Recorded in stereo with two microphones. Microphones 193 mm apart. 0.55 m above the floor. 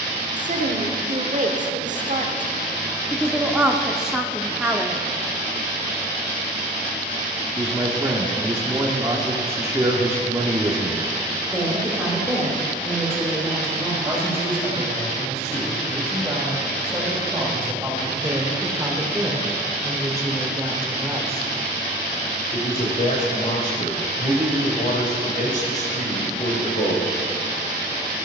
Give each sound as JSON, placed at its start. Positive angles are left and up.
{"t": 0.4, "sound": "a woman speaking", "side_deg": -40, "distance_m": 1.2}
{"t": 3.1, "sound": "a woman speaking", "side_deg": -5, "distance_m": 0.7}
{"t": 7.6, "sound": "a man speaking", "side_deg": -15, "distance_m": 1.0}
{"t": 11.5, "sound": "a woman speaking", "side_deg": -5, "distance_m": 2.5}
{"t": 14.0, "sound": "a man speaking", "side_deg": -10, "distance_m": 2.5}
{"t": 18.2, "sound": "a woman speaking", "side_deg": -15, "distance_m": 1.6}
{"t": 22.5, "sound": "a man speaking", "side_deg": 45, "distance_m": 2.5}